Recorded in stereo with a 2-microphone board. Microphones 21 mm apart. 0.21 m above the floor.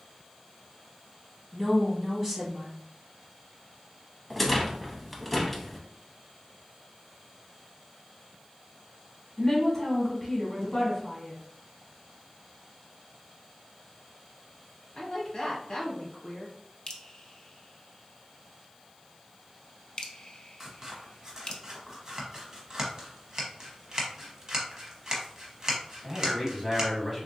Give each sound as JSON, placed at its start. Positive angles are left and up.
{"t": 1.5, "sound": "a woman speaking", "side_deg": -5, "distance_m": 1.6}
{"t": 4.3, "sound": "a rattle", "side_deg": 5, "distance_m": 0.6}
{"t": 9.4, "sound": "a woman speaking", "side_deg": 20, "distance_m": 1.8}
{"t": 14.9, "sound": "a woman speaking", "side_deg": 35, "distance_m": 1.1}
{"t": 16.9, "sound": "dripping", "side_deg": 40, "distance_m": 0.5}
{"t": 20.6, "sound": "scissors", "side_deg": -30, "distance_m": 1.0}
{"t": 26.0, "sound": "a man speaking", "side_deg": -15, "distance_m": 1.3}